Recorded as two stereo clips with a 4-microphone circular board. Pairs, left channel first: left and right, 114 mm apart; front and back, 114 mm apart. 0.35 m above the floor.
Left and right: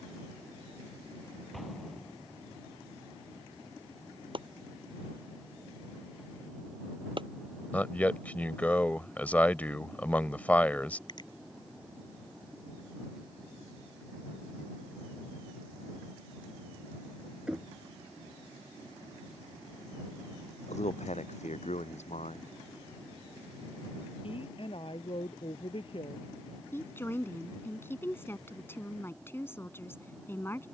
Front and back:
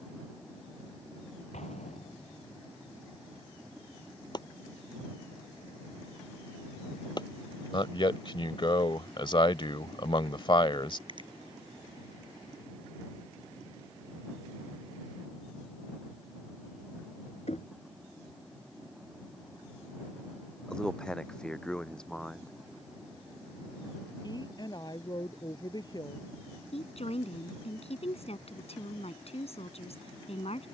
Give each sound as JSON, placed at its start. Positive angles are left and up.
{"t": 1.5, "sound": "an explosion", "azimuth_deg": 0}
{"t": 4.3, "sound": "chopping", "azimuth_deg": -50}
{"t": 7.7, "sound": "a man speaking", "azimuth_deg": 20}
{"t": 11.1, "sound": "a finger snap", "azimuth_deg": 140}
{"t": 17.5, "sound": "knocking", "azimuth_deg": -10}
{"t": 20.7, "sound": "a man speaking", "azimuth_deg": 85}
{"t": 24.2, "sound": "a woman speaking", "azimuth_deg": 55}
{"t": 26.7, "sound": "a woman speaking", "azimuth_deg": 20}